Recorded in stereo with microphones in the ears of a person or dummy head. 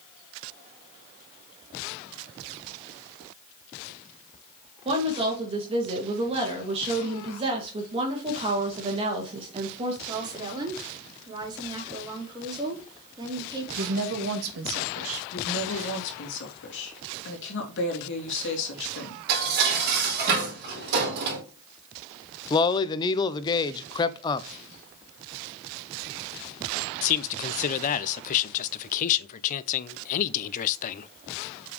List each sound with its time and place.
4.8 s a woman speaking: 30° right (ahead or behind), 2.5 m
10.1 s a woman speaking: 25° right (ahead or behind), 3.5 m
13.8 s a woman speaking: 75° right (ahead or behind), 2.5 m
15.3 s a woman speaking: 70° left (ahead or behind), 3 m
19.3 s dishes clattering: 60° right (ahead or behind), 4 m
22.5 s a man speaking: 25° left (ahead or behind), 0.7 m
27.0 s a man speaking: 45° left (ahead or behind), 0.6 m